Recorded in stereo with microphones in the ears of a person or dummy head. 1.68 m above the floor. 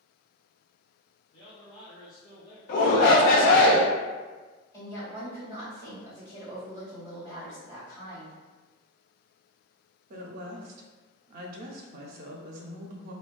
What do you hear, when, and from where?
1.3 s a man speaking: 35° left (ahead or behind), 0.8 m
2.7 s a shout: 55° left (ahead or behind), 0.6 m
4.7 s a woman speaking: 20° left (ahead or behind), 1.8 m
10.1 s a woman speaking: 55° right (ahead or behind), 0.6 m